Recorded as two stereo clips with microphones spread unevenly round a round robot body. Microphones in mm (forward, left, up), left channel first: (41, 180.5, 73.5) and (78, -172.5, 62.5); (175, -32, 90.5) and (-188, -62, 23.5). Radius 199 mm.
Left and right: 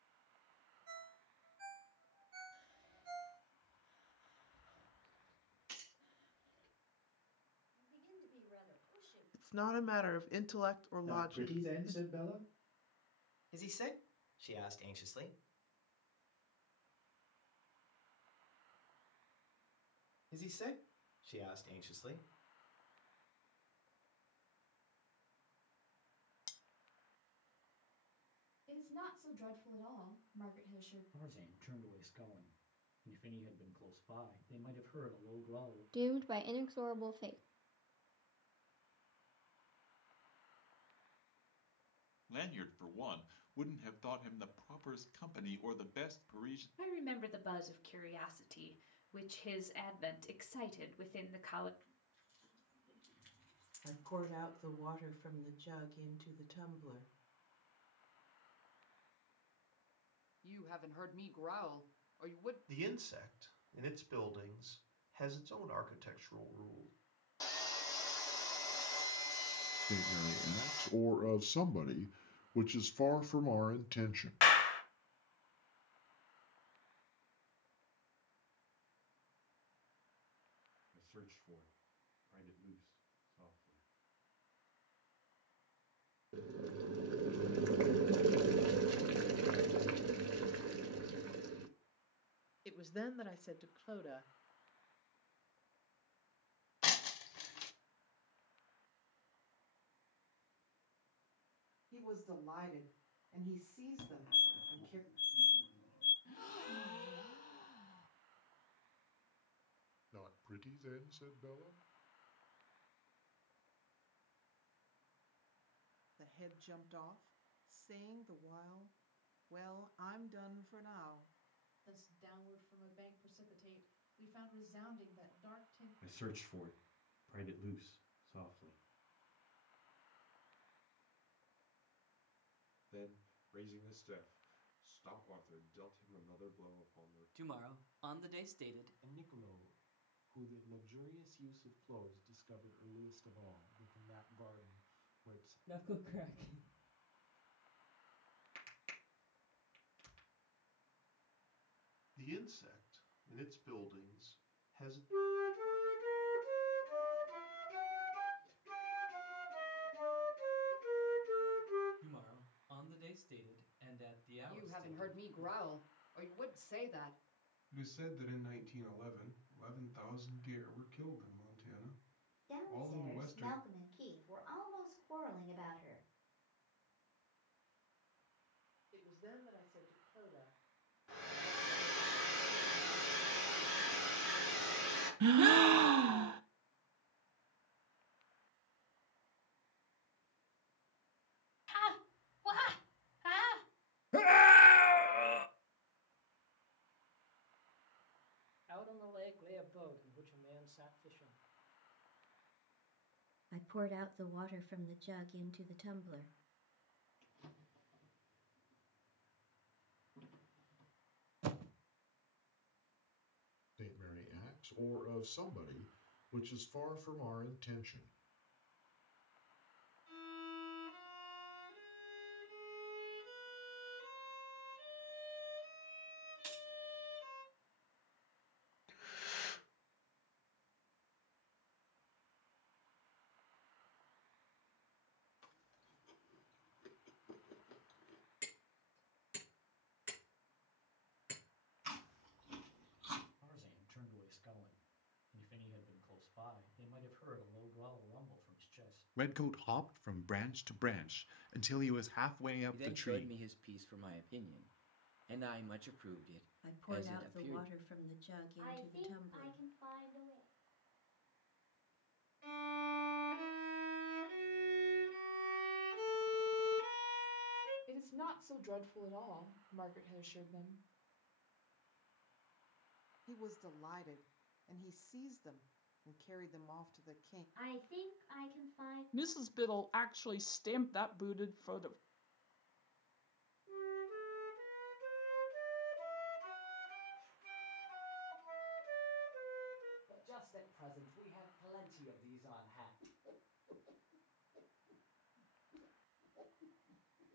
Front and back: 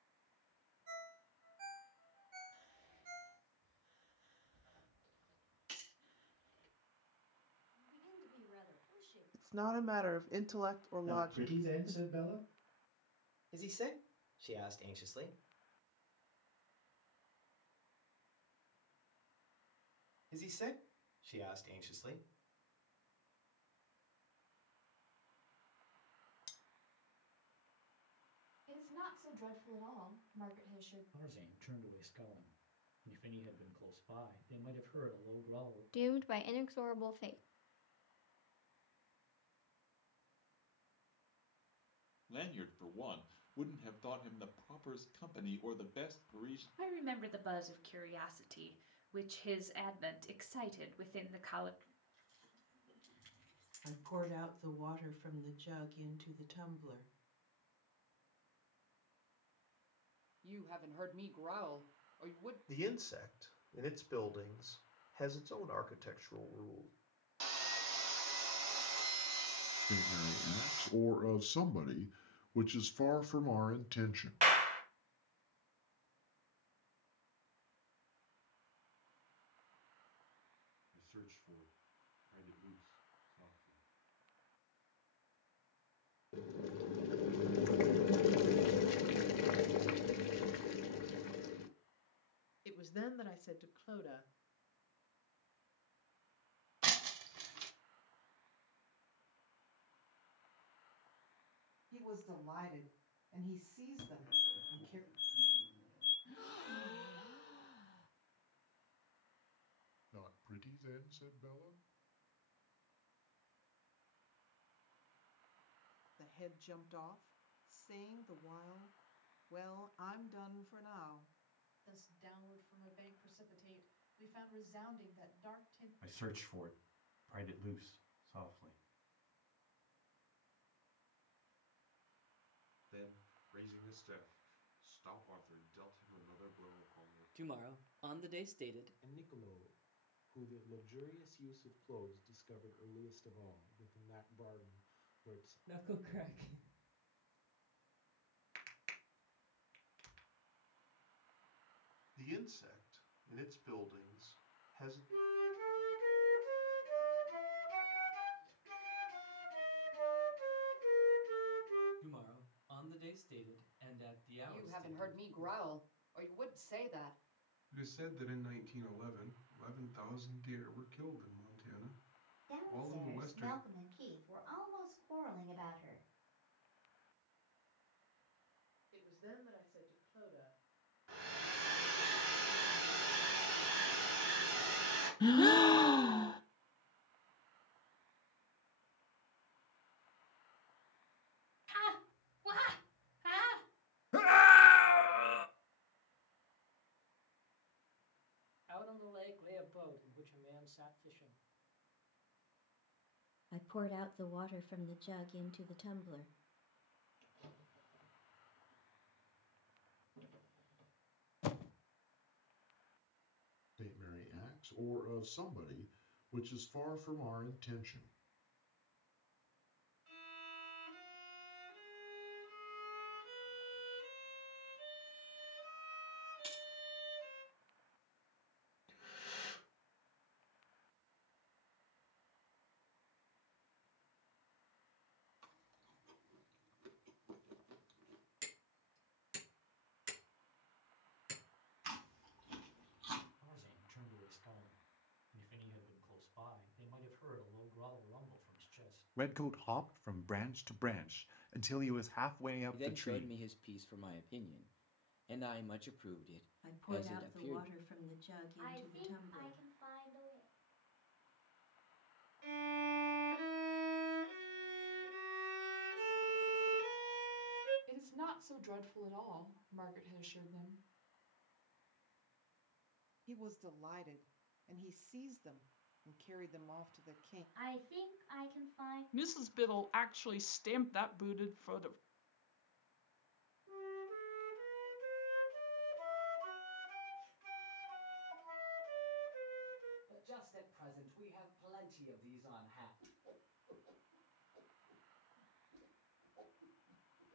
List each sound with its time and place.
0.9 s a ringtone: 135° right, 1.3 m
2.5 s whispering: 160° right, 3.5 m
5.7 s keys jangling: 130° right, 1.7 m
7.8 s a woman speaking: 175° right, 4.5 m
9.3 s a woman speaking: 125° left, 0.7 m
11.1 s a man speaking: 165° right, 3.5 m
13.5 s a man speaking: 115° left, 1.7 m
20.3 s a man speaking: 175° left, 3.5 m
26.5 s cutlery clinking: 70° left, 0.7 m
28.7 s a woman speaking: 165° right, 5.5 m
31.1 s a man speaking: 165° right, 6 m
35.9 s a woman speaking: 10° right, 0.8 m
42.3 s a man speaking: 85° left, 1.1 m
46.8 s a woman speaking: 160° left, 1.5 m
51.8 s crushing: 170° right, 5.5 m
53.8 s a woman speaking: 175° left, 2 m
60.4 s a woman speaking: 130° left, 1.3 m
62.7 s a man speaking: 80° right, 1.5 m
67.4 s sawing: 175° left, 1.7 m
69.9 s a man speaking: 50° left, 0.7 m
74.4 s a clap: 115° left, 1.5 m
80.9 s a man speaking: 155° right, 6 m
86.3 s boiling: 30° right, 0.9 m
92.7 s a woman speaking: 5° left, 0.8 m
96.8 s breaking glass: 135° left, 0.6 m
101.9 s a woman speaking: 175° right, 4 m
104.0 s a fire alarm: 65° left, 2.5 m
106.2 s a gasp: 40° left, 0.5 m
110.1 s a man speaking: 5° left, 1.2 m
116.2 s a woman speaking: 40° right, 1.0 m
121.8 s a woman speaking: 165° right, 6 m
126.0 s a man speaking: 165° left, 3.5 m
132.9 s a man speaking: straight behind, 5.5 m
137.3 s a man speaking: 115° right, 1.1 m
139.0 s a man speaking: 60° right, 1.7 m
145.7 s a crack: 160° right, 2.5 m
152.2 s a man speaking: straight behind, 5 m
155.1 s a flute: 150° right, 5.5 m
162.0 s a man speaking: 150° right, 4 m
164.5 s a woman speaking: 160° left, 2.5 m
167.7 s a man speaking: 175° right, 6 m
172.5 s a woman speaking: 175° right, 2.5 m
178.9 s a woman speaking: 155° right, 2.5 m
181.1 s a hair dryer: 175° right, 4.5 m
185.2 s a gasp: 80° right, 0.7 m
191.7 s a scream: 125° left, 1.7 m
194.1 s a scream: 45° left, 0.8 m
198.7 s a man speaking: 150° right, 3 m
203.5 s a woman speaking: 80° right, 1.2 m
207.2 s a drawer: 155° right, 5 m
211.4 s a whoosh: 40° right, 0.7 m
213.8 s a man speaking: 65° left, 1.8 m
220.1 s a violin: 140° right, 3 m
226.4 s keys jangling: 105° right, 1.8 m
228.9 s breathing: 75° left, 1.0 m
235.4 s chewing: 150° left, 1.7 m
238.4 s hammering: 170° right, 5.5 m
241.8 s chewing: 155° right, 3.5 m
243.4 s a man speaking: 160° right, 5.5 m
249.2 s a man speaking: 100° left, 0.6 m
252.7 s a man speaking: 80° right, 0.8 m
256.6 s a woman speaking: 50° left, 1.7 m
258.6 s a woman speaking: 160° right, 3.5 m
262.4 s a violin: 155° right, 2.5 m
267.9 s a woman speaking: straight behind, 2.5 m
273.3 s a woman speaking: 170° left, 0.8 m
277.6 s a woman speaking: 155° right, 6 m
279.1 s a woman speaking: 20° left, 0.7 m
283.7 s a flute: 150° right, 3 m
290.1 s a man speaking: straight behind, 4 m
293.0 s a whoosh: 165° right, 5 m